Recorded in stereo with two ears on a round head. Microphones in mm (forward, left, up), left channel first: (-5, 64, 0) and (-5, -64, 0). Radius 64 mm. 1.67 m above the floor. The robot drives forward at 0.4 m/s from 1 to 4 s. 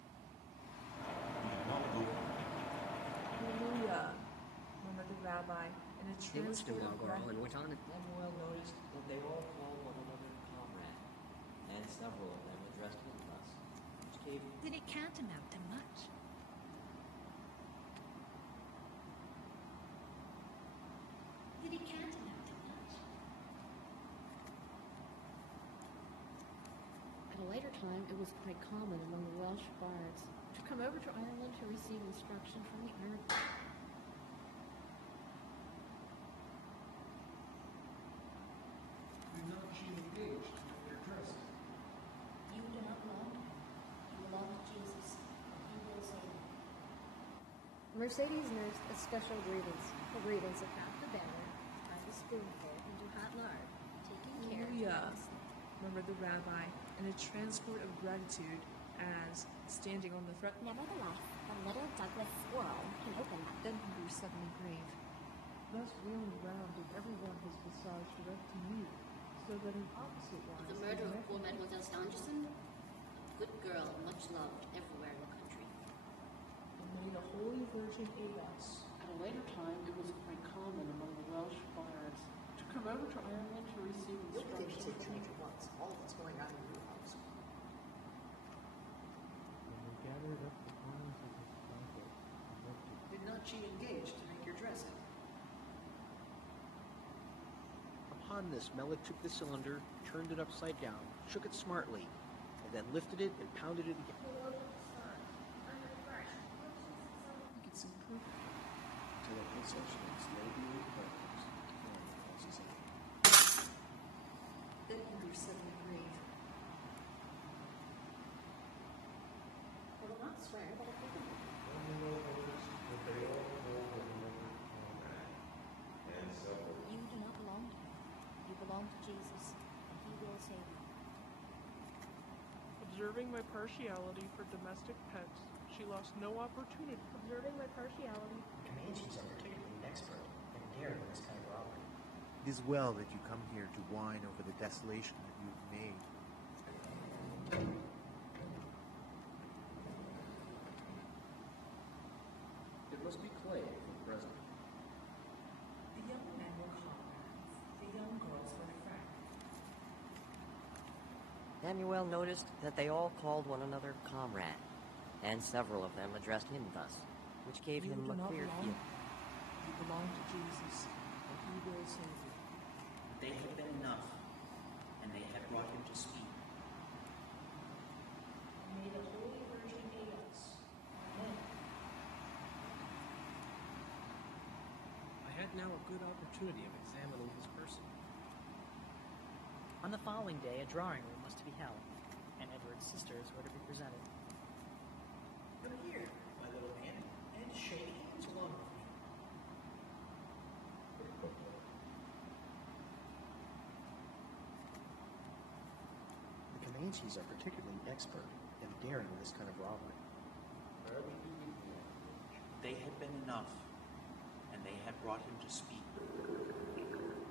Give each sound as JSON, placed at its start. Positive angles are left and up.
{"t": 1.4, "sound": "a man speaking", "side_deg": 25, "distance_m": 9.0}
{"t": 3.4, "sound": "a woman speaking", "side_deg": -20, "distance_m": 3.0}
{"t": 6.3, "sound": "a man speaking", "side_deg": 85, "distance_m": 1.3}
{"t": 7.9, "sound": "a man speaking", "side_deg": 40, "distance_m": 3.0}
{"t": 14.6, "sound": "a woman speaking", "side_deg": -70, "distance_m": 1.0}
{"t": 21.6, "sound": "a woman speaking", "side_deg": 50, "distance_m": 6.0}
{"t": 27.3, "sound": "a woman speaking", "side_deg": -60, "distance_m": 1.9}
{"t": 33.3, "sound": "a clap", "side_deg": 35, "distance_m": 5.0}
{"t": 39.3, "sound": "a man speaking", "side_deg": -85, "distance_m": 10.0}
{"t": 42.5, "sound": "a woman speaking", "side_deg": -50, "distance_m": 8.0}
{"t": 47.9, "sound": "a woman speaking", "side_deg": 25, "distance_m": 1.4}
{"t": 50.8, "sound": "a woman speaking", "side_deg": 75, "distance_m": 1.8}
{"t": 54.4, "sound": "a woman speaking", "side_deg": -70, "distance_m": 1.8}
{"t": 60.6, "sound": "a woman speaking", "side_deg": -35, "distance_m": 1.7}
{"t": 63.6, "sound": "a woman speaking", "side_deg": 5, "distance_m": 1.0}
{"t": 65.7, "sound": "a woman speaking", "side_deg": -20, "distance_m": 1.8}
{"t": 70.6, "sound": "a woman speaking", "side_deg": -85, "distance_m": 5.0}
{"t": 76.8, "sound": "a woman speaking", "side_deg": 30, "distance_m": 3.0}
{"t": 79.0, "sound": "a woman speaking", "side_deg": 5, "distance_m": 4.5}
{"t": 84.3, "sound": "a man speaking", "side_deg": -20, "distance_m": 5.5}
{"t": 89.7, "sound": "a man speaking", "side_deg": 40, "distance_m": 1.5}
{"t": 93.1, "sound": "a man speaking", "side_deg": 70, "distance_m": 5.5}
{"t": 98.1, "sound": "a man speaking", "side_deg": 5, "distance_m": 0.8}
{"t": 104.2, "sound": "a woman speaking", "side_deg": -10, "distance_m": 8.5}
{"t": 107.5, "sound": "a man speaking", "side_deg": 70, "distance_m": 3.5}
{"t": 113.2, "sound": "breaking glass", "side_deg": -30, "distance_m": 1.1}
{"t": 114.9, "sound": "a woman speaking", "side_deg": 80, "distance_m": 5.0}
{"t": 120.0, "sound": "a woman speaking", "side_deg": -35, "distance_m": 5.0}
{"t": 121.7, "sound": "a man speaking", "side_deg": 85, "distance_m": 8.0}
{"t": 126.8, "sound": "a woman speaking", "side_deg": 45, "distance_m": 1.5}
{"t": 132.8, "sound": "a woman speaking", "side_deg": 5, "distance_m": 0.5}
{"t": 137.1, "sound": "a woman speaking", "side_deg": 15, "distance_m": 1.2}
{"t": 138.6, "sound": "a man speaking", "side_deg": 0, "distance_m": 9.5}
{"t": 142.4, "sound": "a man speaking", "side_deg": -15, "distance_m": 0.7}
{"t": 146.7, "sound": "a sliding door", "side_deg": 80, "distance_m": 4.0}
{"t": 152.9, "sound": "a man speaking", "side_deg": 75, "distance_m": 2.5}
{"t": 156.0, "sound": "a woman speaking", "side_deg": -75, "distance_m": 6.0}
{"t": 161.6, "sound": "a man speaking", "side_deg": -15, "distance_m": 0.6}
{"t": 167.8, "sound": "a woman speaking", "side_deg": -30, "distance_m": 2.5}
{"t": 173.1, "sound": "a man speaking", "side_deg": 80, "distance_m": 5.0}
{"t": 178.6, "sound": "a woman speaking", "side_deg": -45, "distance_m": 7.0}
{"t": 185.2, "sound": "a man speaking", "side_deg": 70, "distance_m": 1.3}
{"t": 189.8, "sound": "a man speaking", "side_deg": 10, "distance_m": 1.0}
{"t": 195.6, "sound": "a man speaking", "side_deg": 60, "distance_m": 7.5}
{"t": 201.0, "sound": "laughter", "side_deg": 80, "distance_m": 2.5}
{"t": 206.5, "sound": "a man speaking", "side_deg": -25, "distance_m": 1.8}
{"t": 210.8, "sound": "a man speaking", "side_deg": 85, "distance_m": 5.0}
{"t": 212.5, "sound": "a man speaking", "side_deg": -5, "distance_m": 3.5}
{"t": 215.9, "sound": "boiling", "side_deg": -70, "distance_m": 8.5}